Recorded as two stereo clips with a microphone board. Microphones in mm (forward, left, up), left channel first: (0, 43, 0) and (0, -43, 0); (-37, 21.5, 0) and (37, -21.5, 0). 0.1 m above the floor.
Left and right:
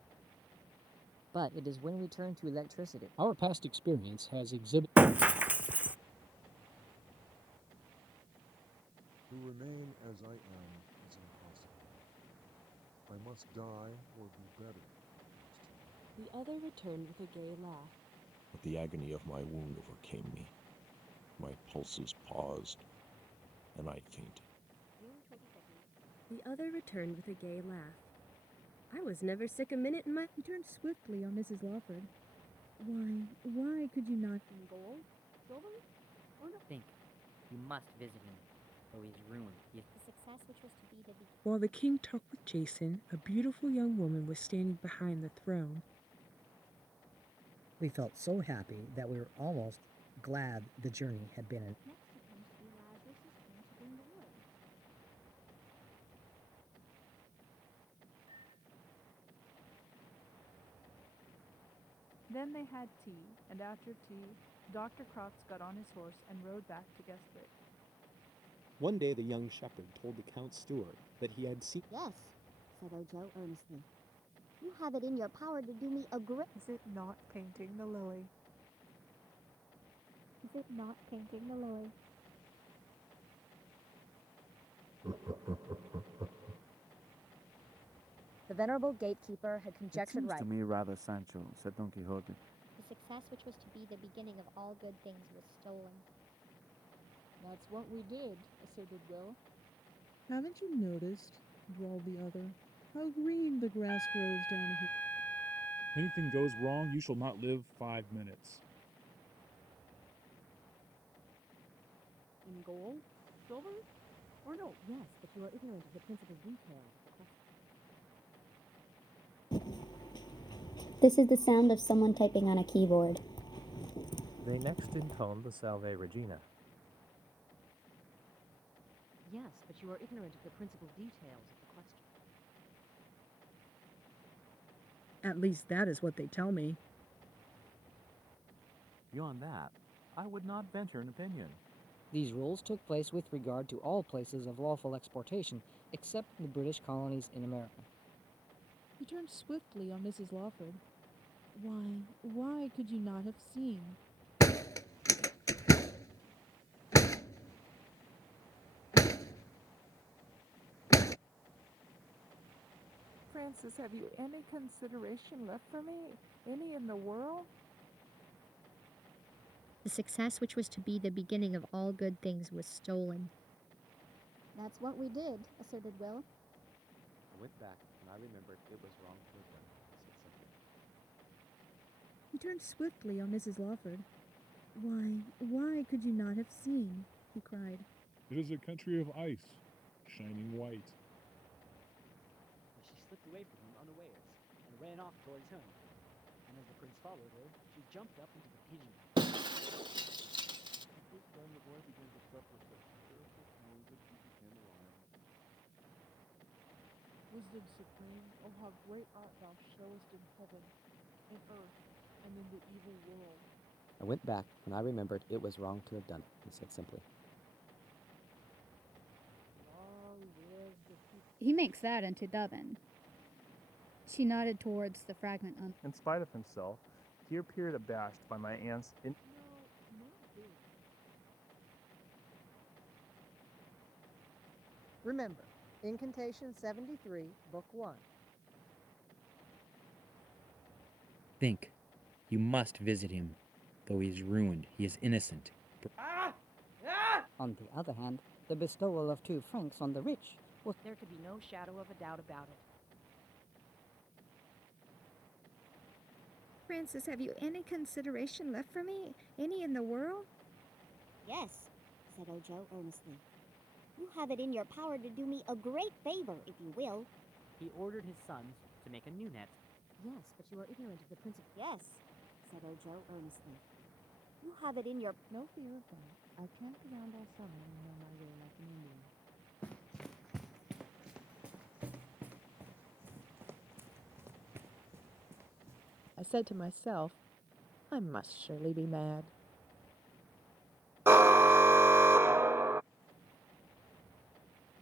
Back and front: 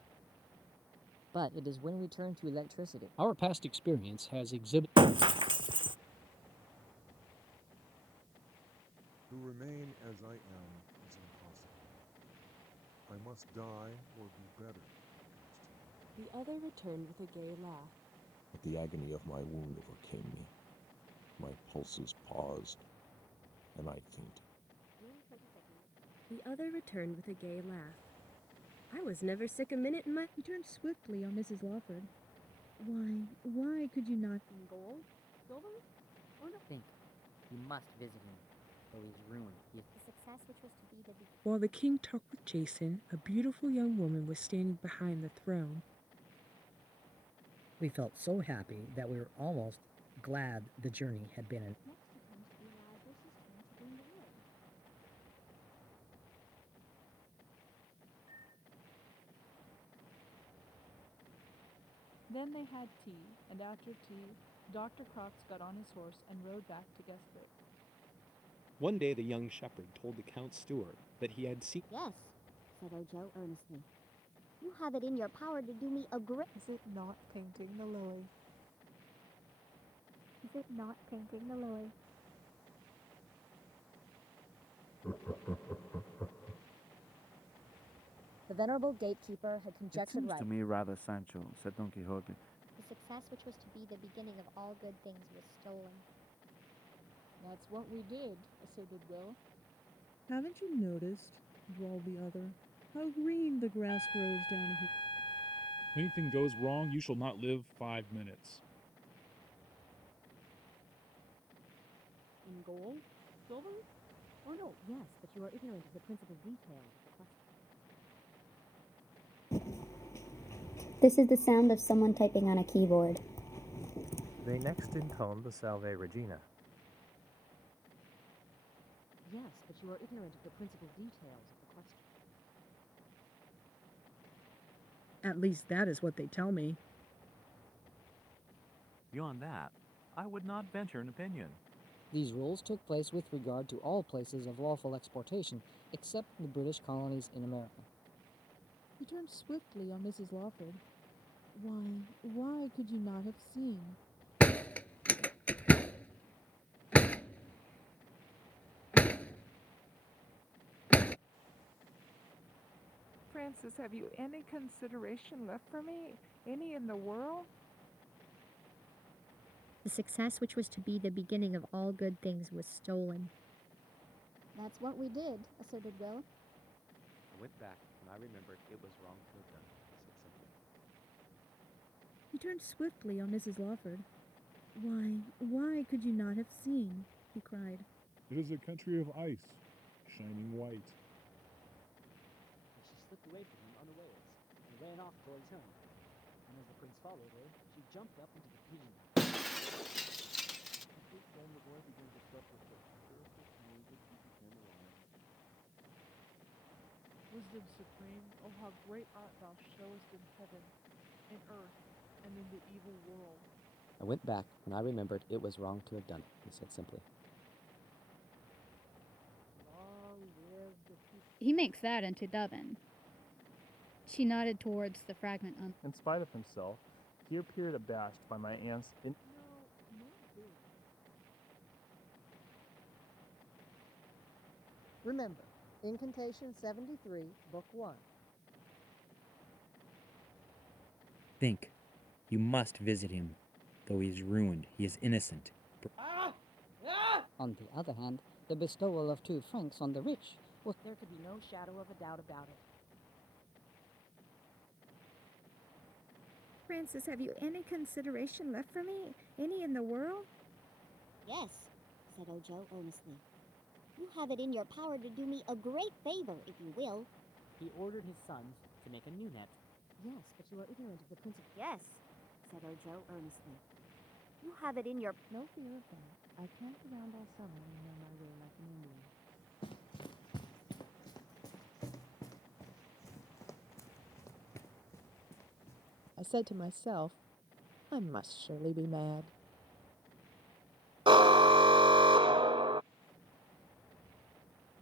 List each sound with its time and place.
1.3 s a man speaking: 60° right; by 3.1 s 50° right
3.2 s a man speaking: 115° right
5.0 s breaking glass: 20° right
9.3 s a man speaking: 85° right
16.2 s a woman speaking: 70° right
18.5 s a man speaking: 175° right
25.0 s a woman speaking: 165° right
26.3 s a woman speaking: 120° left
30.4 s a woman speaking: 135° right
34.5 s a woman speaking: 135° right
36.7 s a man speaking: 160° right
40.0 s a woman speaking: 80° right
41.5 s a woman speaking: 30° left
47.8 s a man speaking: 85° right
51.9 s a woman speaking: 170° right
58.3 s a microwave: 70° right
62.3 s a woman speaking: 150° left
68.8 s a man speaking: 105° right
71.9 s a woman speaking: 135° right
76.5 s a woman speaking: 25° right
80.4 s a woman speaking: 85° right
85.0 s laughter: 140° right
88.5 s a woman speaking: 15° right
89.9 s a man speaking: 140° right
92.8 s a woman speaking: 70° right
97.4 s a woman speaking: 55° right
100.3 s a woman speaking: 105° left
103.9 s a trumpet: 160° left
106.0 s a man speaking: 130° right
112.5 s a woman speaking: 25° right
114.8 s a woman speaking: 125° right
119.5 s typing on a keyboard: 105° left
124.4 s a man speaking: 75° right
129.3 s a woman speaking: 170° right
135.2 s a woman speaking: 115° left
139.1 s a man speaking: 125° right
142.1 s a man speaking: 160° left
149.0 s a woman speaking: 175° right
154.4 s a door slam: 90° left
163.3 s a woman speaking: 130° right
169.8 s a woman speaking: 5° right
174.6 s a woman speaking: 55° right
177.3 s a man speaking: 125° right
182.3 s a woman speaking: 105° left
188.3 s a man speaking: 10° left
192.8 s a man speaking: 170° right
199.2 s breaking glass: 120° right
201.0 s a man speaking: 170° right
207.3 s a woman speaking: 110° right
214.0 s a man speaking: 130° left
219.6 s a woman speaking: 80° right
221.4 s a woman speaking: 135° right
225.8 s a man speaking: 140° left
229.2 s a woman speaking: 145° right
235.0 s a woman speaking: straight behind
241.4 s a man speaking: 155° right
246.0 s a scream: 25° right
247.4 s a man speaking: 150° left
250.8 s a man speaking: 175° right
256.7 s a woman speaking: 10° left
261.3 s a woman speaking: 30° right
267.6 s a man speaking: 175° left
270.0 s a woman speaking: 175° left
271.6 s a woman speaking: 105° right
275.3 s a woman speaking: 65° right
279.6 s running footsteps: 160° left; by 286.1 s 150° right
286.2 s a woman speaking: 20° right
291.1 s a car horn: 30° right